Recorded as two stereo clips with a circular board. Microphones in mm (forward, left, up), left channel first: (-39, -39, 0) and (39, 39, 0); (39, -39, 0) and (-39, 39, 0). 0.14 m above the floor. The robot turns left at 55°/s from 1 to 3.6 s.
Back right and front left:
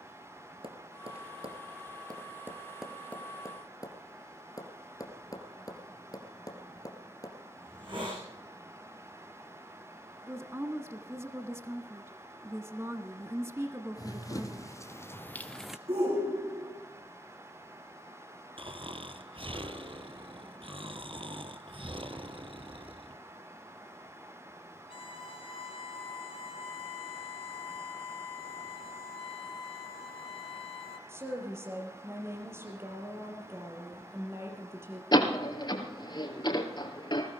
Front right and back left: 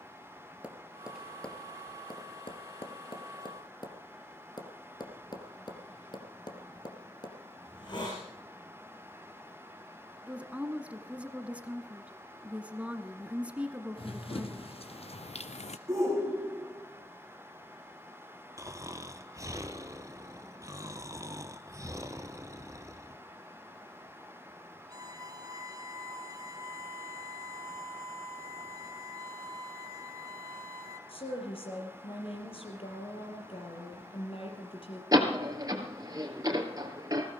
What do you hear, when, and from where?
0.6 s tapping: 60° left, 1.9 m; by 7.4 s 85° right, 1.9 m
7.6 s a hiss: 5° left, 6.5 m
10.3 s a woman speaking: 70° left, 1.2 m
14.0 s running footsteps: 80° right, 2.5 m; by 15.8 s 40° right, 0.7 m
15.9 s a shout: 75° left, 7 m
18.6 s snoring: 75° left, 0.9 m
24.9 s a violin: 170° right, 1.6 m
31.1 s a woman speaking: 20° right, 4 m
35.1 s a door slam: 175° right, 2 m